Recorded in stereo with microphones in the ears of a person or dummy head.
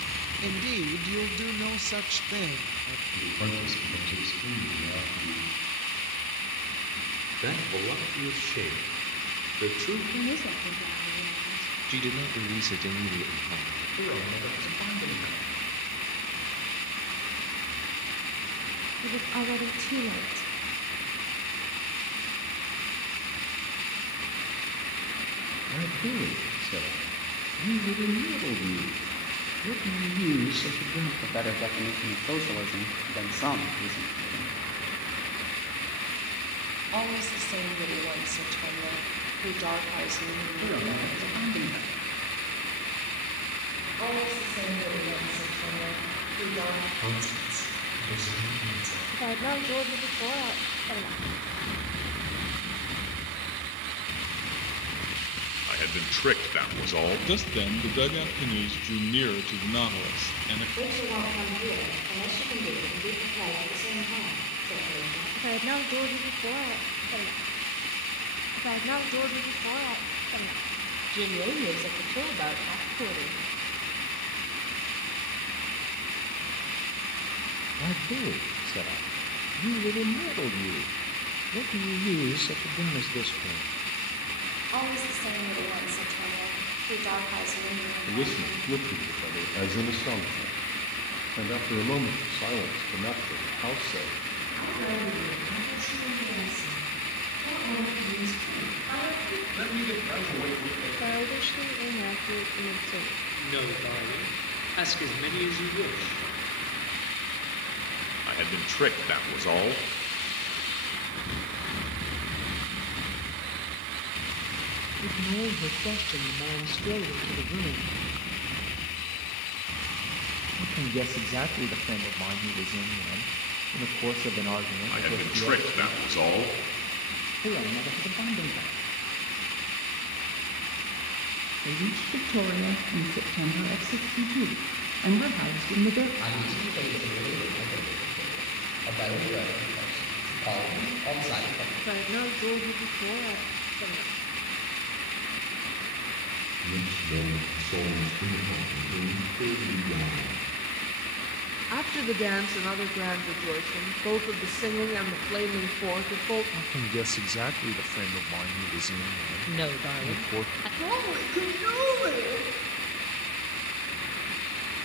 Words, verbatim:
Indeed, you'll do no such thing. Participants extremely often. That voluptuous shape. The truth. She did not release it immediately. It was already too late. I did, sir. You would enable you. What do you use such a drug? A better definition of socialism than some isn't. Always the same little one, said Tonya, her dark eyes moving. Always the same little one, said Tonya, her dark eyes. If I had known Georgia before, I don't know. I had been tricked, that was all. Just then, the dugout canoes drew nearer to the Nautilus, and if Rachel won't come here, unless you can do it and beat the flag at the same time, said Rachel. If I had known Georgia before, I don't know. If I had known Georgia before, I don't know. Jim Ray lives at the tour boat half quarter. I did, said I. You would enable you. What do you use such a gun as this for? Always the same little one, said Tonya, her dark eyes lingering. The listeners looked at each other as in astonishment, and after a moment of silence, Vanessa, House said, let me get right away with it. Childishly inaccurate and absurd. No, darling. Ask as many as you wish. I had been tricked, that was all. Ignoring her question, the man strode into the room. I can guess exactly the frame of mind he was in when, in the course of an argument... I had been tricked, that was all. Her own mother has abandoned her. They reached Victoria in September of sixty-two, and were housed in the dirt. I used to face a little a better road called on site. If I had known Georgia before, I don't know. After the dance and other grand rejoicing, both of the singing and the flaming forth of folk... I can guess exactly the frame of mind he was in. Right? No, darling. Oh, I can know it!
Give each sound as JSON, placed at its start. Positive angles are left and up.
{"t": 0.4, "sound": "a woman speaking", "side_deg": -55, "distance_m": 0.7}
{"t": 3.1, "sound": "a man speaking", "side_deg": 50, "distance_m": 5.0}
{"t": 7.4, "sound": "a man speaking", "side_deg": -60, "distance_m": 2.5}
{"t": 10.1, "sound": "a woman speaking", "side_deg": 60, "distance_m": 1.6}
{"t": 11.9, "sound": "a man speaking", "side_deg": -45, "distance_m": 1.1}
{"t": 14.0, "sound": "a man speaking", "side_deg": 75, "distance_m": 3.5}
{"t": 19.0, "sound": "a woman speaking", "side_deg": -70, "distance_m": 1.2}
{"t": 25.7, "sound": "a man speaking", "side_deg": -5, "distance_m": 2.0}
{"t": 31.2, "sound": "a man speaking", "side_deg": 15, "distance_m": 2.0}
{"t": 36.9, "sound": "a woman speaking", "side_deg": -45, "distance_m": 2.5}
{"t": 40.6, "sound": "a man speaking", "side_deg": -80, "distance_m": 2.5}
{"t": 44.0, "sound": "a woman speaking", "side_deg": -35, "distance_m": 5.5}
{"t": 47.0, "sound": "a woman speaking", "side_deg": -35, "distance_m": 5.5}
{"t": 49.1, "sound": "a woman speaking", "side_deg": 25, "distance_m": 1.5}
{"t": 55.7, "sound": "a man speaking", "side_deg": 50, "distance_m": 1.3}
{"t": 57.3, "sound": "a man speaking", "side_deg": 35, "distance_m": 1.1}
{"t": 60.8, "sound": "a woman speaking", "side_deg": -25, "distance_m": 5.0}
{"t": 65.3, "sound": "a woman speaking", "side_deg": -45, "distance_m": 1.2}
{"t": 68.6, "sound": "a woman speaking", "side_deg": 80, "distance_m": 0.8}
{"t": 71.1, "sound": "a woman speaking", "side_deg": -35, "distance_m": 1.8}
{"t": 77.8, "sound": "a man speaking", "side_deg": 25, "distance_m": 1.1}
{"t": 84.7, "sound": "a woman speaking", "side_deg": -45, "distance_m": 3.0}
{"t": 88.1, "sound": "a man speaking", "side_deg": 25, "distance_m": 1.8}
{"t": 94.6, "sound": "a woman speaking", "side_deg": -70, "distance_m": 7.0}
{"t": 99.5, "sound": "a man speaking", "side_deg": -10, "distance_m": 7.5}
{"t": 101.0, "sound": "a woman speaking", "side_deg": 40, "distance_m": 0.9}
{"t": 103.4, "sound": "a woman speaking", "side_deg": 55, "distance_m": 2.5}
{"t": 108.3, "sound": "a man speaking", "side_deg": 55, "distance_m": 1.4}
{"t": 115.0, "sound": "a woman speaking", "side_deg": 15, "distance_m": 1.6}
{"t": 120.6, "sound": "a man speaking", "side_deg": -20, "distance_m": 1.0}
{"t": 124.9, "sound": "a man speaking", "side_deg": 65, "distance_m": 2.0}
{"t": 127.4, "sound": "a man speaking", "side_deg": 35, "distance_m": 1.6}
{"t": 131.7, "sound": "a woman speaking", "side_deg": -55, "distance_m": 1.5}
{"t": 136.2, "sound": "a man speaking", "side_deg": 15, "distance_m": 5.0}
{"t": 141.8, "sound": "a woman speaking", "side_deg": 40, "distance_m": 1.5}
{"t": 146.6, "sound": "a man speaking", "side_deg": -65, "distance_m": 3.0}
{"t": 151.7, "sound": "a woman speaking", "side_deg": -5, "distance_m": 1.1}
{"t": 156.5, "sound": "a man speaking", "side_deg": 5, "distance_m": 0.5}
{"t": 159.5, "sound": "a woman speaking", "side_deg": 0, "distance_m": 0.5}
{"t": 160.8, "sound": "a woman speaking", "side_deg": -15, "distance_m": 3.0}